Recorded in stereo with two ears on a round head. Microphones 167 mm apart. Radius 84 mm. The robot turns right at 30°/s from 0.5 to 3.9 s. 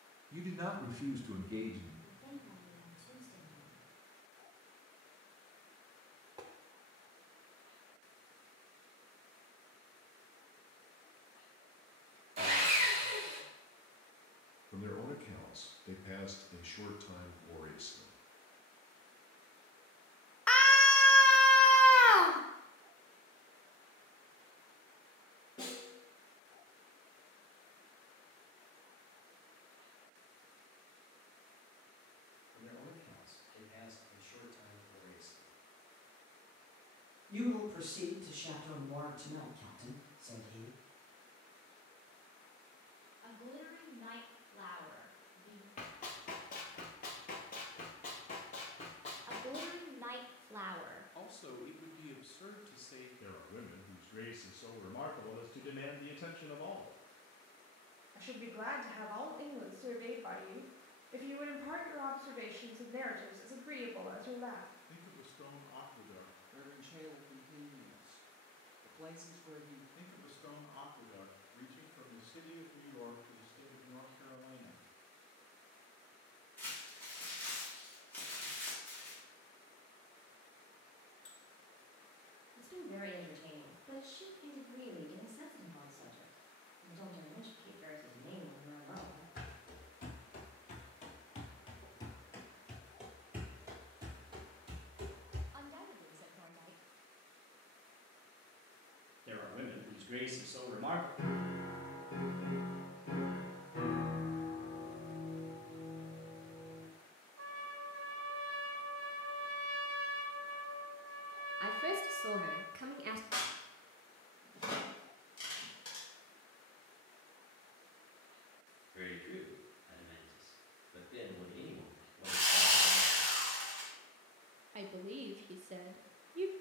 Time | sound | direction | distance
0.3 | a man speaking | 15° right (ahead or behind) | 0.7 m
2.0 | a woman speaking | 5° left | 2 m
6.4 | tapping | 20° right (ahead or behind) | 0.5 m
12.4 | sawing | 35° right (ahead or behind) | 1.2 m
14.7 | a man speaking | 30° left (ahead or behind) | 1.0 m
20.5 | a scream | 5° left (ahead or behind) | 0.7 m
25.6 | a snare drum | 25° left (ahead or behind) | 2 m
32.5 | a man speaking | 70° left (ahead or behind) | 2.5 m
37.3 | a man speaking | 20° right (ahead or behind) | 1.9 m
43.2 | a woman speaking | 65° left (ahead or behind) | 2 m
45.8 | running footsteps | 45° left (ahead or behind) | 1.6 m
49.3 | a woman speaking | 15° right (ahead or behind) | 0.6 m
51.1 | a man speaking | 30° left (ahead or behind) | 0.7 m
53.2 | a man speaking | 60° left (ahead or behind) | 0.6 m
58.1 | a woman speaking | 15° right (ahead or behind) | 1.2 m
64.9 | a man speaking | 65° left (ahead or behind) | 0.8 m
66.5 | a woman speaking | 5° right (ahead or behind) | 0.9 m
70.0 | a man speaking | 80° left | 1.6 m
76.6 | crumpling | 10° left (ahead or behind) | 1.5 m
81.2 | dishes clattering | 35° left (ahead or behind) | 1.1 m
82.5 | a woman speaking | centre (ahead or behind) | 1.9 m
89.0 | running footsteps | 55° left (ahead or behind) | 2.0 m
95.5 | a woman speaking | 15° right (ahead or behind) | 0.7 m
99.3 | a man speaking | 35° right (ahead or behind) | 1.1 m
101.2 | a piano | 50° left (ahead or behind) | 2.5 m
107.4 | a trumpet | 75° right (ahead or behind) | 0.6 m
111.6 | a woman speaking | 55° right (ahead or behind) | 0.5 m
113.3 | a crack | 25° left (ahead or behind) | 1.6 m
118.9 | a man speaking | 75° left (ahead or behind) | 2 m
122.2 | sawing | 10° right (ahead or behind) | 2.0 m
124.8 | a woman speaking | 40° right (ahead or behind) | 0.5 m